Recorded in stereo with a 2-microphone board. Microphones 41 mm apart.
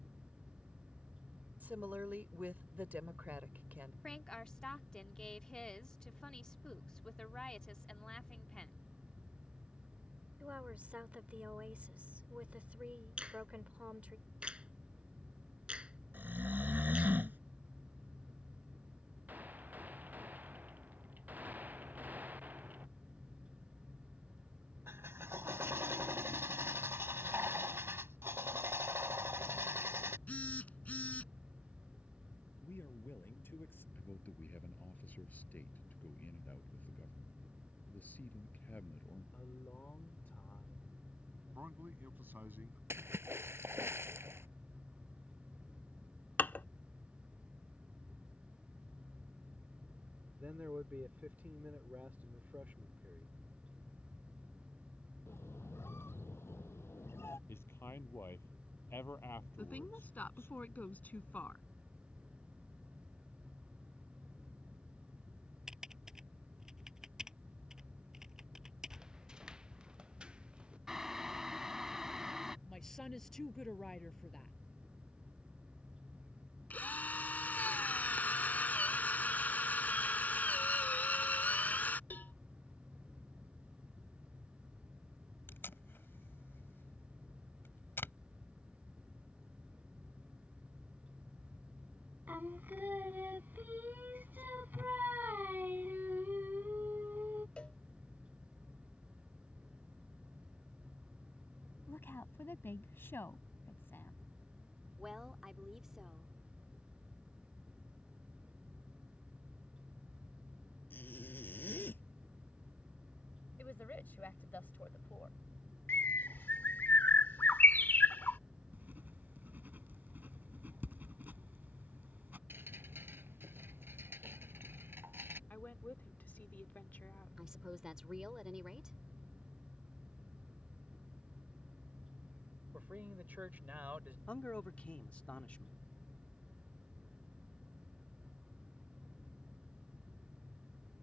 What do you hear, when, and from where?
1.6 s a woman speaking: 45° right (ahead or behind)
4.0 s a woman speaking: 20° left (ahead or behind)
10.4 s a woman speaking: 35° right (ahead or behind)
13.2 s a finger snap: 25° right (ahead or behind)
16.1 s snoring: 50° right (ahead or behind)
19.3 s a gunshot: 45° right (ahead or behind)
24.9 s a drill: 75° right (ahead or behind)
30.3 s a phone buzzing: 40° left (ahead or behind)
32.6 s a man speaking: 55° left (ahead or behind)
34.0 s a man speaking: 40° left (ahead or behind)
39.3 s a man speaking: 45° left (ahead or behind)
41.5 s a man speaking: 50° right (ahead or behind)
42.9 s a splash: 75° right (ahead or behind)
46.4 s dishes clattering: 45° left (ahead or behind)
50.4 s a man speaking: 45° right (ahead or behind)
55.3 s a squeak: 85° left
57.5 s a man speaking: 70° left (ahead or behind)
59.6 s a woman speaking: 40° left (ahead or behind)
65.7 s typing on a keyboard: 15° right (ahead or behind)
68.9 s footsteps: 15° right (ahead or behind); by 70.8 s 25° right (ahead or behind)
70.9 s boiling: 10° right (ahead or behind)
72.7 s a woman speaking: 10° left (ahead or behind)
76.7 s a drill: 40° left (ahead or behind)
82.1 s a cowbell: 45° left (ahead or behind)
85.5 s tape being pulled: 60° left (ahead or behind)
92.3 s singing: 50° right (ahead or behind)
97.6 s a cowbell: 25° left (ahead or behind)
101.9 s a woman speaking: 60° left (ahead or behind)
105.0 s a woman speaking: 10° right (ahead or behind)
110.9 s a zipper: 50° left (ahead or behind)
113.6 s a woman speaking: 45° left (ahead or behind)
115.9 s a bird: 50° left (ahead or behind)
118.7 s writing: 50° right (ahead or behind)
122.5 s dripping: 60° right (ahead or behind)
125.5 s a woman speaking: 45° left (ahead or behind)
127.4 s a woman speaking: 15° right (ahead or behind)
132.7 s a man speaking: 45° right (ahead or behind)
134.3 s a man speaking: 30° left (ahead or behind)